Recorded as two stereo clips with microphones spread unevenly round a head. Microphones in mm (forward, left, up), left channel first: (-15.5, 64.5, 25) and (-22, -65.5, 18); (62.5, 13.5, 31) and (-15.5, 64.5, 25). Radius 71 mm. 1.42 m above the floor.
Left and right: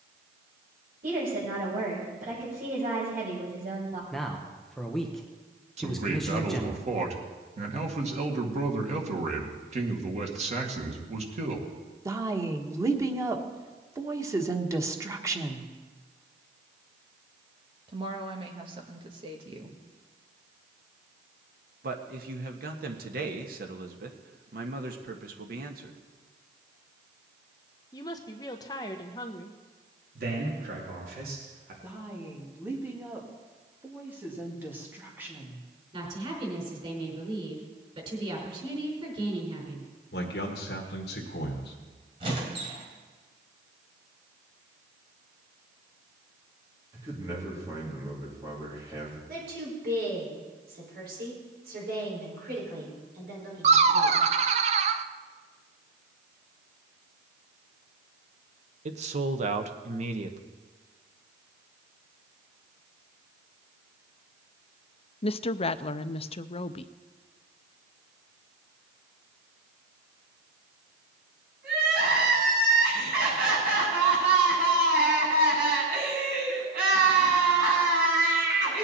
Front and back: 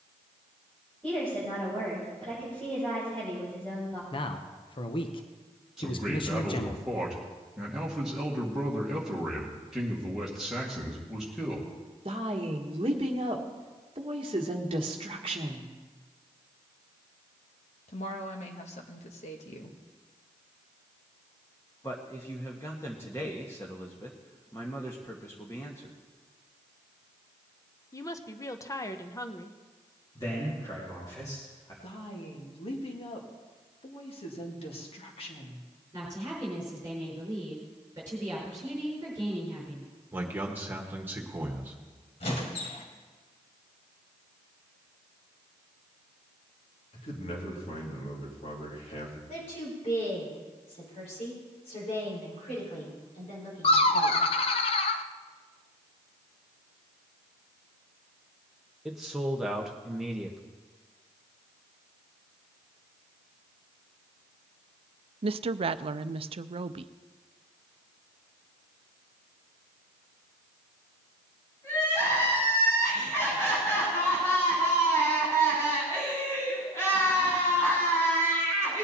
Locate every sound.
1.0 s a woman speaking: 110° right, 6 m
4.1 s a man speaking: straight ahead, 1.0 m
5.8 s a man speaking: 125° right, 1.9 m
12.1 s a woman speaking: 160° right, 1.3 m
17.9 s a woman speaking: 35° right, 1.5 m
21.8 s a man speaking: 105° right, 1.4 m
27.9 s a woman speaking: 25° left, 1.0 m
30.1 s a man speaking: 100° right, 2.5 m
31.8 s a woman speaking: 15° right, 2 m
35.9 s a woman speaking: 140° right, 4.5 m
40.1 s a man speaking: 75° left, 1.5 m
42.2 s a squeak: 40° right, 2.5 m
46.9 s a man speaking: 25° right, 3 m
49.3 s a woman speaking: 70° right, 5.5 m
53.6 s laughter: 55° right, 0.8 m
58.9 s a man speaking: 125° right, 1.0 m
65.2 s a woman speaking: 135° left, 0.5 m
71.6 s crying: 100° right, 7.5 m